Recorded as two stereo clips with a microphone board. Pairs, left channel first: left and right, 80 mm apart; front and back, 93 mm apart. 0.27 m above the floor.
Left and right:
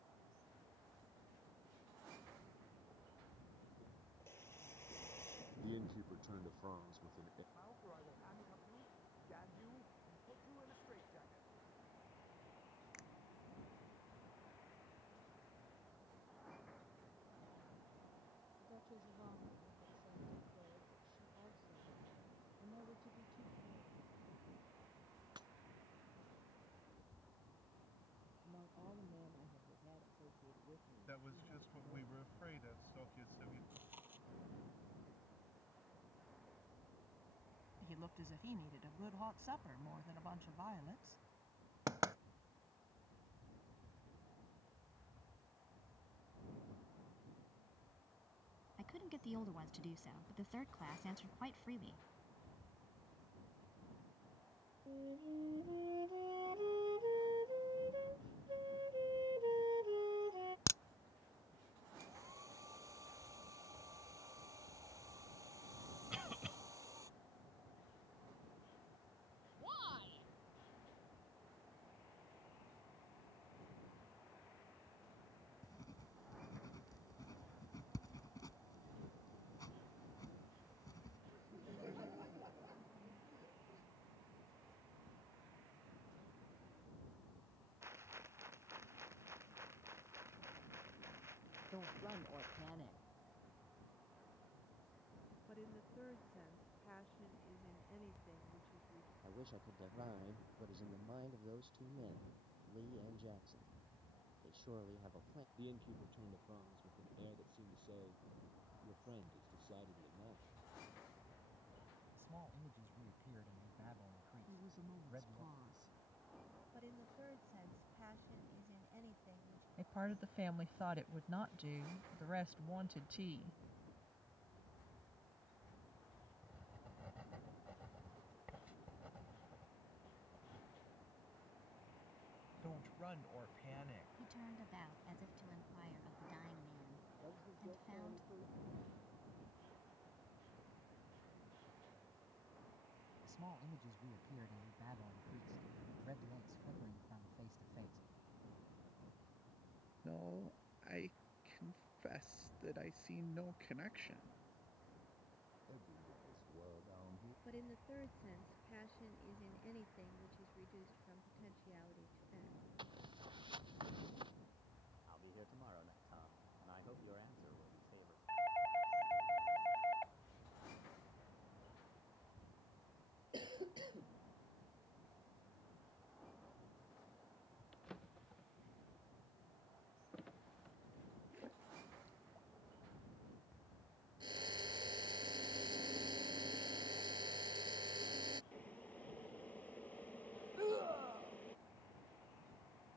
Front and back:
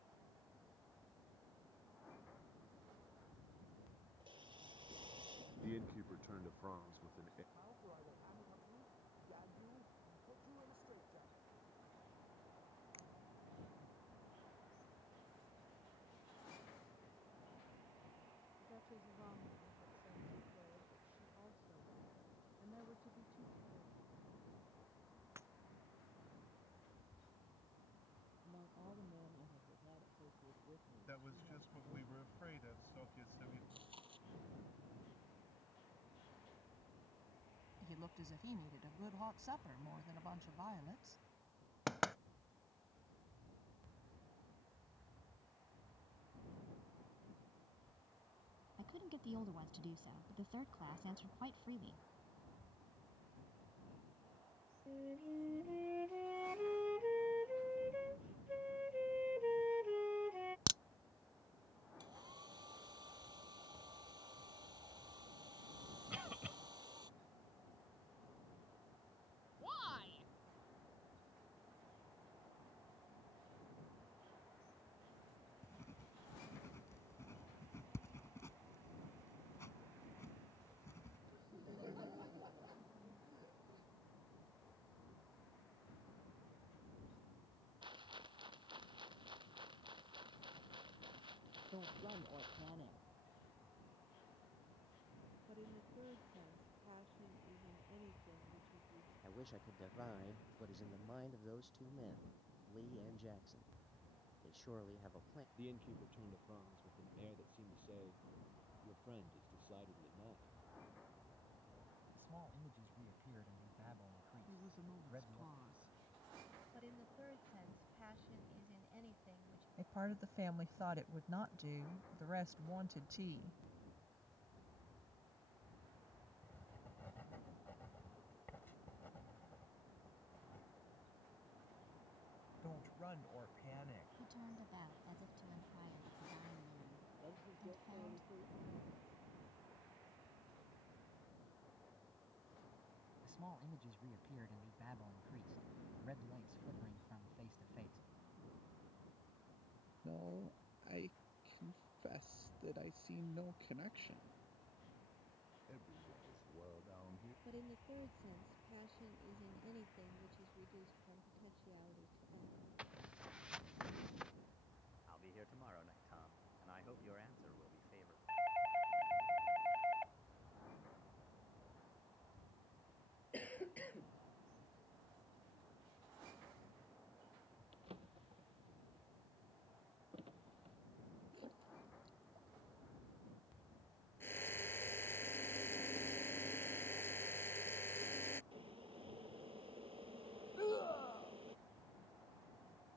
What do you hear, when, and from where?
4.2 s a whoosh: 150° left
5.6 s a man speaking: 110° right
7.5 s a woman speaking: 160° left
12.9 s a finger snap: 170° right
18.6 s a woman speaking: 105° right
25.4 s breaking glass: 120° right
28.4 s a woman speaking: 150° right
31.1 s a man speaking: 45° left
33.7 s chewing: 155° right
37.8 s a woman speaking: 140° right
41.9 s knocking: 90° right
48.8 s a woman speaking: straight behind
54.9 s a flute: 105° right
60.7 s a crack: 140° left
62.0 s a hair dryer: 135° right
66.1 s a cough: 140° right
69.6 s a shout: 95° right
75.6 s writing: 55° left
81.3 s laughter: 135° right
87.8 s a rattle: 145° right
91.7 s a woman speaking: 175° right
95.5 s a woman speaking: 170° left
99.2 s a man speaking: 90° right
105.5 s a man speaking: 105° right
112.1 s a man speaking: 125° right
114.5 s a woman speaking: 105° right
116.7 s a woman speaking: 115° right
119.8 s a woman speaking: 150° right
126.4 s writing: 40° right
132.6 s a woman speaking: 20° left
134.2 s a woman speaking: 165° right
137.2 s a man speaking: 135° right
143.2 s a man speaking: 105° right
150.0 s a man speaking: 165° right
155.7 s a man speaking: 100° right
157.4 s a woman speaking: 165° left
162.8 s footsteps: 105° right; by 164.3 s 100° right
165.1 s a man speaking: 100° right
168.3 s a doorbell: 120° left
173.3 s a cough: 75° right
177.7 s a drawer: 175° left
181.3 s a splash: 155° right
184.2 s a drill: 65° right
188.5 s boiling: 160° left
190.6 s a scream: 50° right